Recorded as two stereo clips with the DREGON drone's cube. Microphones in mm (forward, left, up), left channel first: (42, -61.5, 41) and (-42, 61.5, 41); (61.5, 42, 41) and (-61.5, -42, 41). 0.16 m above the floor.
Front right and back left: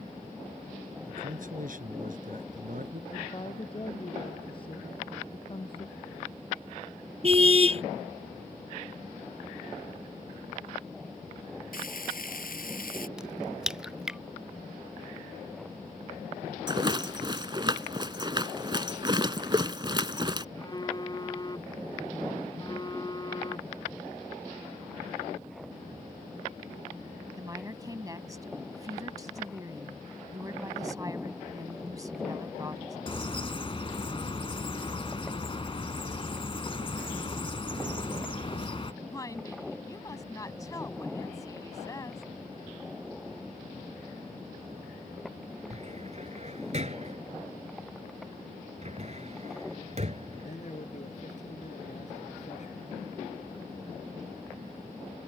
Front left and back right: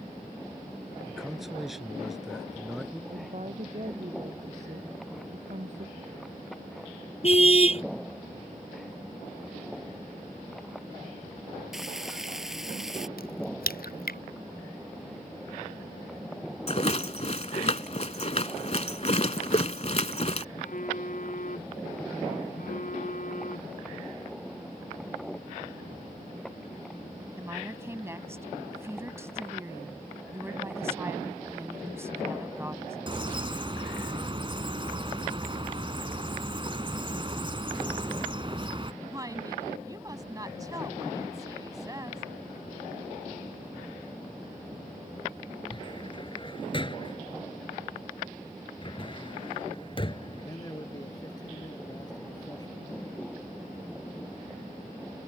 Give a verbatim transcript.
The consolation was that the night you can buy the drug you like to see comes The miner came next, fevered to delirium, lured by the siren and the use of yellow products. Why, you must not tell what N C A says.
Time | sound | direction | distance
1.1 | a man speaking | 125° left | ?
3.1 | a woman speaking | 110° right | ?
7.2 | a car horn | 80° left | ?
11.7 | frying | 60° right | ?
13.2 | a crack | 40° left | ?
16.7 | a rattle | 70° left | ?
20.6 | a phone buzzing | 5° left | ?
27.4 | a woman speaking | 160° left | ?
33.1 | a bird | 100° right | ?
39.0 | a woman speaking | 100° right | ?
45.7 | a cupboard door | 90° left | ?
50.4 | a man speaking | 25° right | ?